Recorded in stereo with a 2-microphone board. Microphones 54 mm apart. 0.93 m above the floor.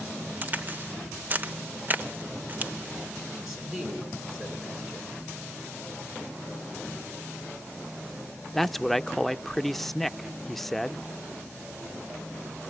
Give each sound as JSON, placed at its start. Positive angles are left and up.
{"t": 0.4, "sound": "a crack", "side_deg": -35, "distance_m": 0.8}
{"t": 3.3, "sound": "a man speaking", "side_deg": -5, "distance_m": 10.0}
{"t": 8.5, "sound": "a man speaking", "side_deg": 5, "distance_m": 0.5}